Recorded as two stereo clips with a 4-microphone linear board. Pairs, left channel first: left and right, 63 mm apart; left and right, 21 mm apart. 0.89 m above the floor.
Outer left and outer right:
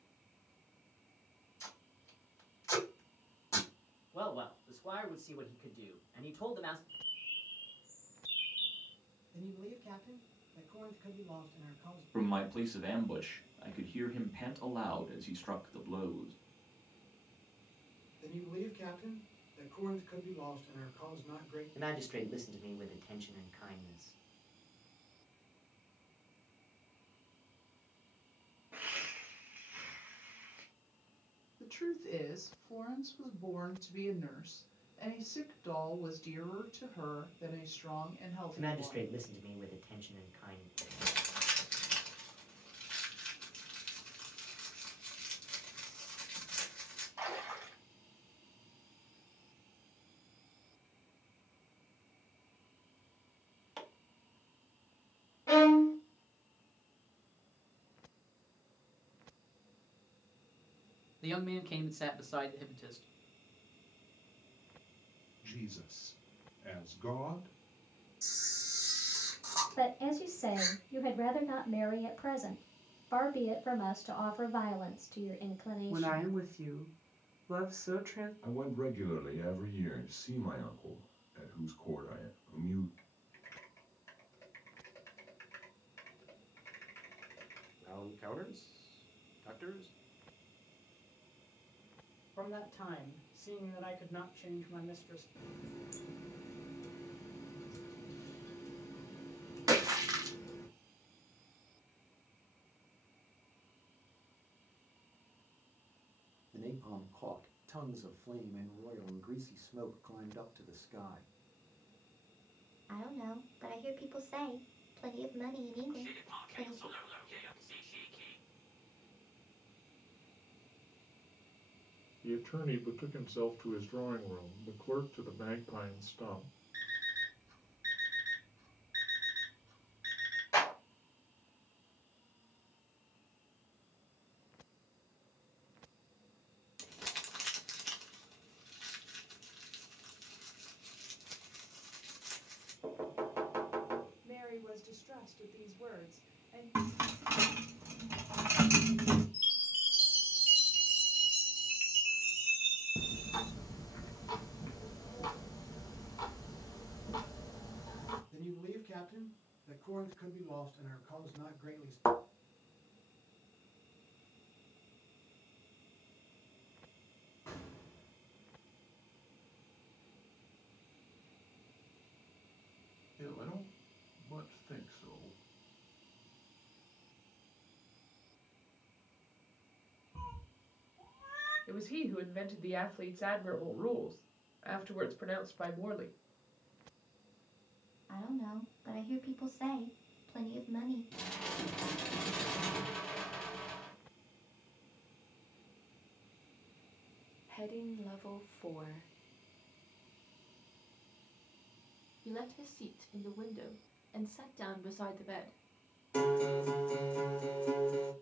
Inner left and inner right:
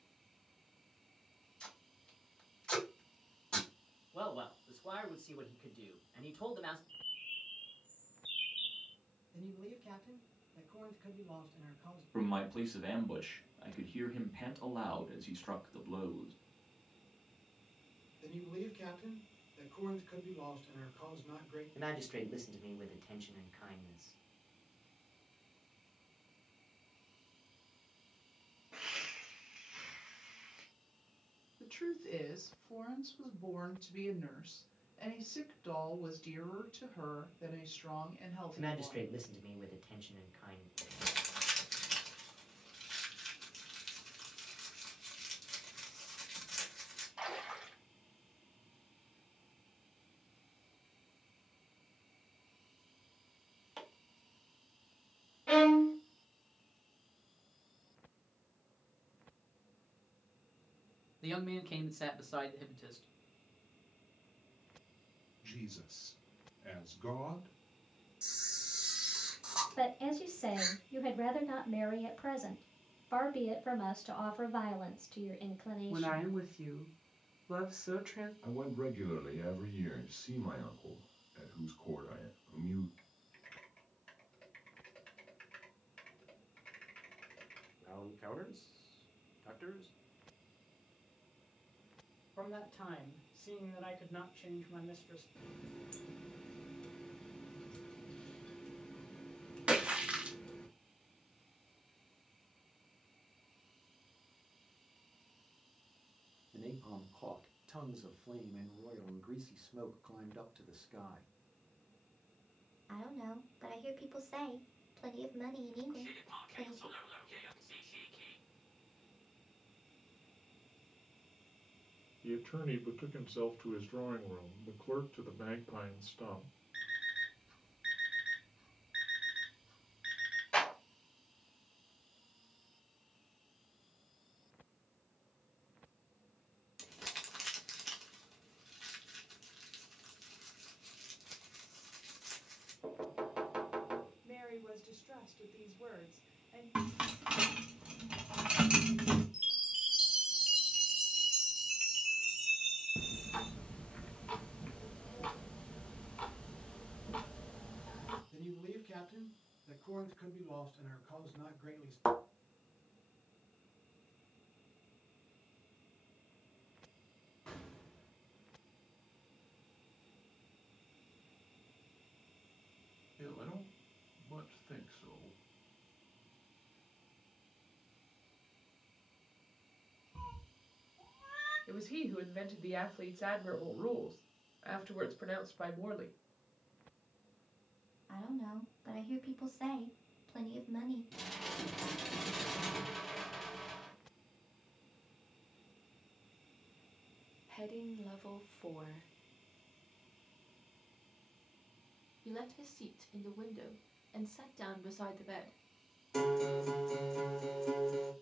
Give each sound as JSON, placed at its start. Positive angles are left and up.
{"t": 1.6, "sound": "tape being pulled", "side_deg": 50, "distance_m": 1.7}
{"t": 4.1, "sound": "a man speaking", "side_deg": 60, "distance_m": 1.4}
{"t": 6.9, "sound": "a bird", "side_deg": 60, "distance_m": 1.5}
{"t": 9.3, "sound": "a man speaking", "side_deg": -45, "distance_m": 1.1}
{"t": 12.1, "sound": "a man speaking", "side_deg": -5, "distance_m": 1.2}
{"t": 18.2, "sound": "a man speaking", "side_deg": 45, "distance_m": 1.4}
{"t": 21.8, "sound": "a man speaking", "side_deg": -5, "distance_m": 1.1}
{"t": 28.7, "sound": "laughter", "side_deg": -30, "distance_m": 0.6}
{"t": 31.6, "sound": "a woman speaking", "side_deg": 60, "distance_m": 1.2}
{"t": 38.6, "sound": "a man speaking", "side_deg": -30, "distance_m": 1.1}
{"t": 40.8, "sound": "crumpling", "side_deg": 15, "distance_m": 0.9}
{"t": 47.2, "sound": "a splash", "side_deg": -45, "distance_m": 1.3}
{"t": 53.8, "sound": "chopping", "side_deg": 0, "distance_m": 1.0}
{"t": 55.5, "sound": "a violin", "side_deg": 55, "distance_m": 0.6}
{"t": 61.2, "sound": "a man speaking", "side_deg": 0, "distance_m": 0.7}
{"t": 65.4, "sound": "a man speaking", "side_deg": 25, "distance_m": 0.9}
{"t": 68.2, "sound": "a camera shutter", "side_deg": -45, "distance_m": 1.0}
{"t": 69.8, "sound": "a woman speaking", "side_deg": 50, "distance_m": 0.9}
{"t": 75.9, "sound": "a woman speaking", "side_deg": -45, "distance_m": 0.7}
{"t": 78.4, "sound": "a man speaking", "side_deg": 60, "distance_m": 1.6}
{"t": 83.0, "sound": "typing on a keyboard", "side_deg": 55, "distance_m": 1.2}
{"t": 87.8, "sound": "a man speaking", "side_deg": 5, "distance_m": 0.6}
{"t": 92.4, "sound": "a man speaking", "side_deg": 50, "distance_m": 1.2}
{"t": 95.3, "sound": "a running tap", "side_deg": 55, "distance_m": 0.6}
{"t": 99.7, "sound": "a splash", "side_deg": -75, "distance_m": 0.6}
{"t": 106.5, "sound": "a man speaking", "side_deg": -45, "distance_m": 0.6}
{"t": 112.9, "sound": "a woman speaking", "side_deg": -20, "distance_m": 0.7}
{"t": 115.9, "sound": "whispering", "side_deg": 5, "distance_m": 0.5}
{"t": 122.2, "sound": "a man speaking", "side_deg": 65, "distance_m": 1.1}
{"t": 126.7, "sound": "an alarm clock", "side_deg": -60, "distance_m": 1.0}
{"t": 130.5, "sound": "a clap", "side_deg": 70, "distance_m": 1.5}
{"t": 136.8, "sound": "crumpling", "side_deg": 0, "distance_m": 0.7}
{"t": 142.8, "sound": "knocking", "side_deg": -45, "distance_m": 0.6}
{"t": 144.2, "sound": "a woman speaking", "side_deg": -65, "distance_m": 0.9}
{"t": 146.8, "sound": "a rattle", "side_deg": -45, "distance_m": 0.6}
{"t": 149.3, "sound": "a chime", "side_deg": -30, "distance_m": 1.0}
{"t": 153.0, "sound": "ticking", "side_deg": 75, "distance_m": 0.5}
{"t": 158.3, "sound": "a man speaking", "side_deg": 30, "distance_m": 1.3}
{"t": 162.1, "sound": "a thud", "side_deg": 45, "distance_m": 0.6}
{"t": 167.5, "sound": "an explosion", "side_deg": 45, "distance_m": 0.8}
{"t": 173.2, "sound": "a man speaking", "side_deg": 60, "distance_m": 1.1}
{"t": 180.2, "sound": "a cat meowing", "side_deg": 50, "distance_m": 1.5}
{"t": 181.7, "sound": "a woman speaking", "side_deg": 15, "distance_m": 0.8}
{"t": 188.1, "sound": "a woman speaking", "side_deg": 20, "distance_m": 1.2}
{"t": 191.1, "sound": "dishes clattering", "side_deg": 10, "distance_m": 0.7}
{"t": 197.5, "sound": "a woman speaking", "side_deg": 35, "distance_m": 0.5}
{"t": 202.2, "sound": "a woman speaking", "side_deg": 25, "distance_m": 0.6}
{"t": 206.1, "sound": "a guitar", "side_deg": 20, "distance_m": 0.6}